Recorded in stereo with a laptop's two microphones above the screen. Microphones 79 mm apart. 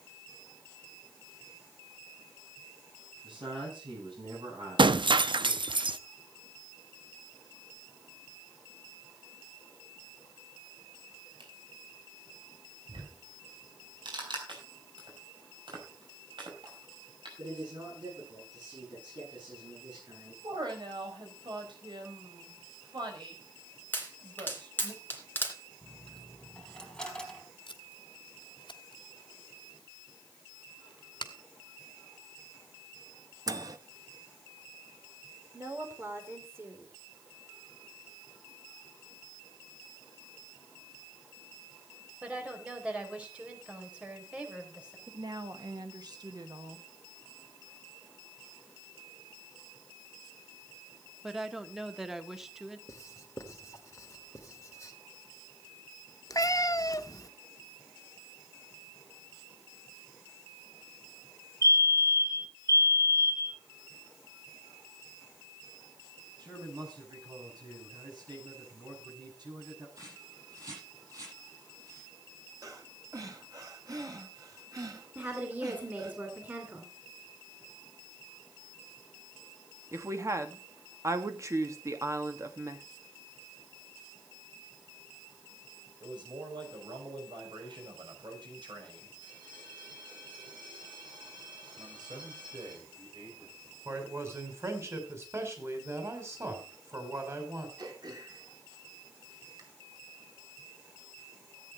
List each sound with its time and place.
3.2 s a man speaking: 85° right, 9.5 m
4.8 s breaking glass: 80° right, 0.6 m
11.4 s a finger snap: 90° right, 5 m
12.9 s ticking: 70° right (ahead or behind), 4.5 m
14.5 s chopping: 80° right, 5.5 m
17.4 s a man speaking: 70° right (ahead or behind), 9 m
20.4 s a woman speaking: 70° right (ahead or behind), 4.5 m
23.9 s a pop: 25° left (ahead or behind), 2.5 m
25.8 s a dropped coin: 10° left (ahead or behind), 4.5 m
27.7 s tape being pulled: 80° left, 1.3 m
33.5 s a microwave: 50° right (ahead or behind), 0.9 m
35.5 s a woman speaking: 30° right (ahead or behind), 4 m
42.2 s a woman speaking: 15° right (ahead or behind), 4.5 m
45.1 s a woman speaking: 55° right (ahead or behind), 1.5 m
51.2 s a woman speaking: 5° right (ahead or behind), 0.9 m
52.9 s writing: 40° left (ahead or behind), 2 m
56.3 s a cat meowing: 45° left (ahead or behind), 0.8 m
61.6 s a fire alarm: 45° right (ahead or behind), 2 m
66.4 s a man speaking: 60° right (ahead or behind), 6 m
70.0 s a bird: 50° right (ahead or behind), 9.5 m
72.6 s breathing: 50° right (ahead or behind), 1.4 m
75.2 s a woman speaking: 30° right (ahead or behind), 2.5 m
79.9 s a woman speaking: 40° right (ahead or behind), 1.8 m
86.0 s a man speaking: 70° right (ahead or behind), 6 m
89.2 s a bell: 85° right, 8 m
91.8 s a man speaking: 60° right (ahead or behind), 5.5 m
93.8 s a man speaking: 40° right (ahead or behind), 3 m
97.8 s throat clearing: 60° right (ahead or behind), 3 m